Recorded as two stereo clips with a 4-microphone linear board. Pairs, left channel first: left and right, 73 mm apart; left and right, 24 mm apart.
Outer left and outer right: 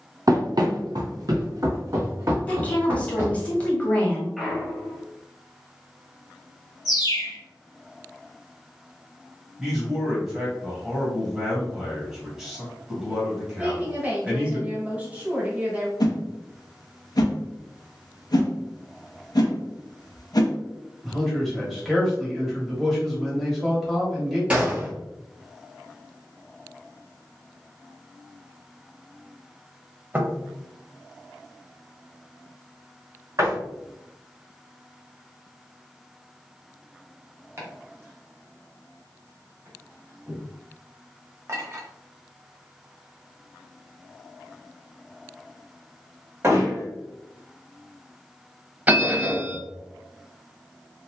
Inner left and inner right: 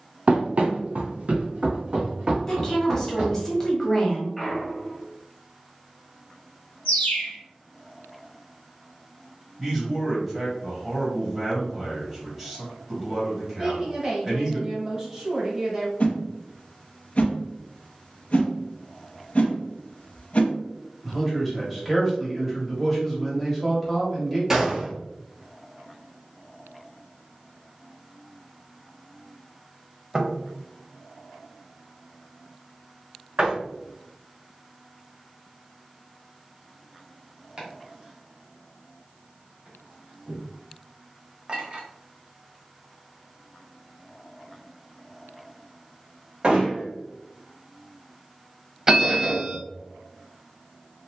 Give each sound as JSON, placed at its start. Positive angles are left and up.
{"t": 0.3, "sound": "running footsteps", "side_deg": -55, "distance_m": 0.6}
{"t": 2.5, "sound": "a woman speaking", "side_deg": 20, "distance_m": 1.2}
{"t": 4.4, "sound": "a clunk", "side_deg": 0, "distance_m": 0.8}
{"t": 6.8, "sound": "a bird", "side_deg": 60, "distance_m": 1.4}
{"t": 9.6, "sound": "a man speaking", "side_deg": -5, "distance_m": 1.8}
{"t": 13.6, "sound": "a woman speaking", "side_deg": -20, "distance_m": 1.3}
{"t": 16.0, "sound": "a whoosh", "side_deg": 65, "distance_m": 0.7}
{"t": 21.0, "sound": "a man speaking", "side_deg": 0, "distance_m": 1.3}
{"t": 24.5, "sound": "a gunshot", "side_deg": -15, "distance_m": 1.0}
{"t": 30.1, "sound": "knocking", "side_deg": -25, "distance_m": 0.8}
{"t": 33.4, "sound": "a door slam", "side_deg": -40, "distance_m": 1.3}
{"t": 37.6, "sound": "chopping", "side_deg": -35, "distance_m": 1.1}
{"t": 41.5, "sound": "a clink", "side_deg": -40, "distance_m": 1.0}
{"t": 46.4, "sound": "hammering", "side_deg": -35, "distance_m": 1.4}
{"t": 48.9, "sound": "a bell", "side_deg": -20, "distance_m": 0.7}